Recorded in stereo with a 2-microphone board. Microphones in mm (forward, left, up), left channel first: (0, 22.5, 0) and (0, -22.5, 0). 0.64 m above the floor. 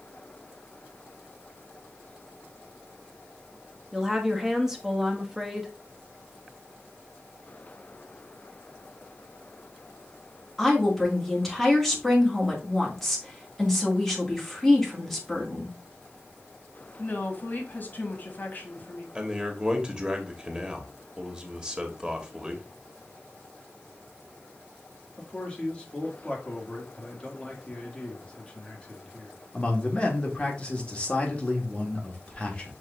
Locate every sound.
3.9 s a woman speaking: 10° right (ahead or behind), 0.7 m
10.6 s a woman speaking: 5° left (ahead or behind), 1.5 m
17.0 s a woman speaking: 40° left (ahead or behind), 1.1 m
19.1 s a man speaking: 20° right (ahead or behind), 1.0 m
25.2 s a man speaking: 20° left (ahead or behind), 1.3 m
29.5 s a man speaking: 25° left (ahead or behind), 1.3 m